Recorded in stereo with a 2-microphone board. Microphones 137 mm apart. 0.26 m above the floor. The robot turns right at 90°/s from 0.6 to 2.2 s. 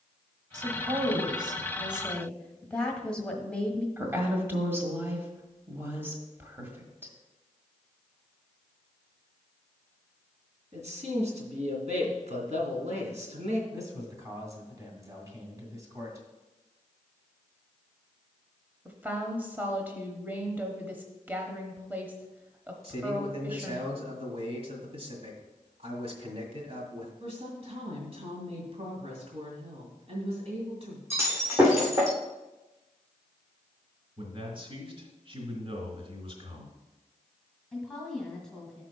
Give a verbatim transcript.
Suppose, I say, that was what made me. Her out-of-doors life was perfect. It seems to be a bait the devil lays to make. This was the cause that the damosel came to this court. Profound solitude reigned over this gathering place of Sitting pearl within the fishermen. sounds of the waves of the Pacific, I was connected up with. For some time, Tom made progress toward Hill and was able to. When that ceased, she would know that he was come. And Pollyanna told him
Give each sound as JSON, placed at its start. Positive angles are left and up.
{"t": 0.5, "sound": "a woman speaking", "azimuth_deg": -130, "distance_m": 1.3}
{"t": 4.0, "sound": "a woman speaking", "side_deg": -15, "distance_m": 1.6}
{"t": 10.7, "sound": "a man speaking", "side_deg": -60, "distance_m": 2.0}
{"t": 13.7, "sound": "a man speaking", "side_deg": -25, "distance_m": 2.5}
{"t": 18.9, "sound": "a woman speaking", "side_deg": -15, "distance_m": 0.9}
{"t": 22.8, "sound": "a man speaking", "side_deg": -45, "distance_m": 1.8}
{"t": 27.2, "sound": "a woman speaking", "side_deg": -50, "distance_m": 2.0}
{"t": 31.1, "sound": "breaking glass", "side_deg": -20, "distance_m": 2.5}
{"t": 34.2, "sound": "a man speaking", "side_deg": -45, "distance_m": 2.5}
{"t": 37.7, "sound": "a woman speaking", "side_deg": 5, "distance_m": 1.8}